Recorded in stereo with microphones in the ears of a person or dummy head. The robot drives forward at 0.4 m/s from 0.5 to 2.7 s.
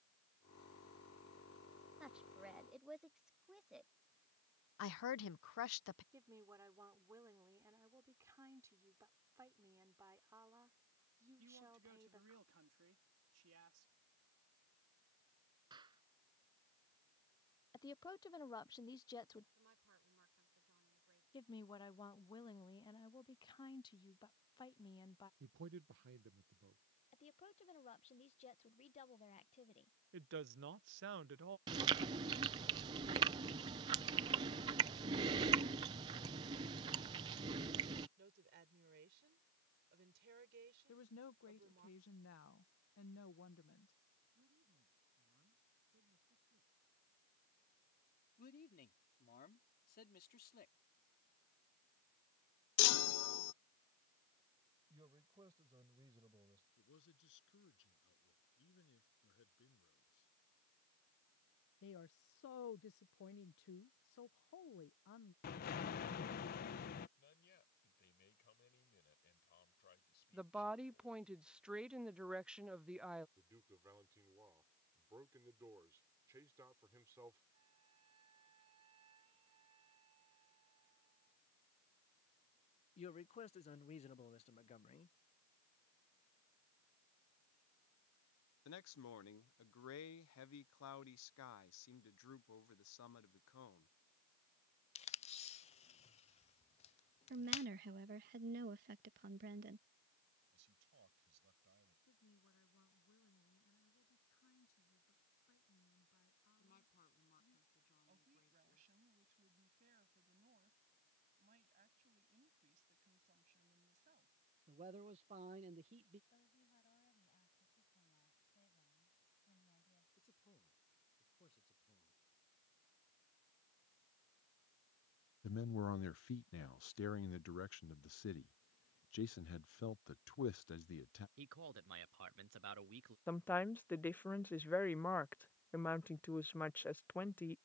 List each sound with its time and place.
2.0 s a woman speaking: 5° right (ahead or behind)
4.8 s a woman speaking: 70° left (ahead or behind)
6.1 s a woman speaking: 15° right (ahead or behind)
11.4 s a man speaking: 75° right (ahead or behind)
15.7 s a clap: 25° right (ahead or behind)
17.7 s a woman speaking: 15° left (ahead or behind)
19.6 s a woman speaking: 75° right (ahead or behind)
21.3 s a woman speaking: 15° left (ahead or behind)
25.4 s a man speaking: 60° right (ahead or behind)
27.1 s a woman speaking: 25° left (ahead or behind)
30.1 s a woman speaking: 55° right (ahead or behind)
31.7 s chewing: 25° right (ahead or behind)
38.2 s a woman speaking: 65° right (ahead or behind)
40.9 s a woman speaking: 60° left (ahead or behind)
44.4 s a man speaking: 55° right (ahead or behind)
48.4 s a man speaking: 55° left (ahead or behind)
52.8 s a chime: 80° left
54.9 s a man speaking: 20° right (ahead or behind)
56.8 s a man speaking: 75° left (ahead or behind)
61.8 s a woman speaking: 65° left (ahead or behind)
65.4 s an explosion: 40° left (ahead or behind)
67.2 s a man speaking: 60° left (ahead or behind)
70.3 s a woman speaking: 10° right (ahead or behind)
73.4 s a man speaking: 15° right (ahead or behind)
77.5 s a flute: 30° right (ahead or behind)
83.0 s a man speaking: 35° left (ahead or behind)
88.7 s a man speaking: 75° left (ahead or behind)
95.0 s tape being pulled: 25° left (ahead or behind)
97.3 s a woman speaking: 55° right (ahead or behind)
100.5 s a man speaking: 70° right (ahead or behind)
102.1 s a woman speaking: 60° left (ahead or behind)
106.6 s a woman speaking: 50° left (ahead or behind)
108.1 s a woman speaking: 50° right (ahead or behind)
114.7 s a man speaking: 40° right (ahead or behind)
116.3 s a woman speaking: 35° left (ahead or behind)
120.2 s a man speaking: 35° left (ahead or behind)
125.4 s a man speaking: 55° left (ahead or behind)
131.4 s a man speaking: 80° right
133.3 s a woman speaking: 10° left (ahead or behind)